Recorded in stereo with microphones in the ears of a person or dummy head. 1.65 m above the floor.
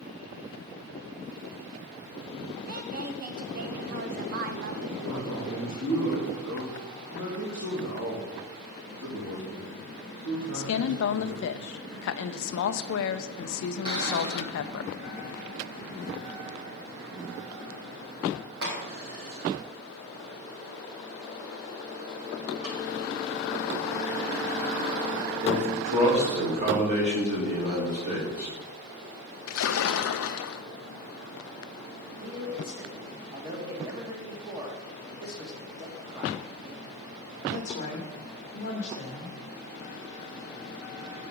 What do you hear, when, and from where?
2.7 s a woman speaking: 55° right (ahead or behind), 0.7 m
5.0 s a man speaking: 70° right (ahead or behind), 2.5 m
10.5 s a woman speaking: 65° left (ahead or behind), 0.5 m
13.8 s a cupboard door: 30° right (ahead or behind), 1.5 m
18.6 s a crack: 75° right (ahead or behind), 2.5 m
25.4 s a man speaking: 40° right (ahead or behind), 2.5 m
29.5 s a splash: 80° left, 0.6 m
32.2 s a man speaking: 25° right (ahead or behind), 1.7 m
37.5 s a woman speaking: 35° left (ahead or behind), 1.3 m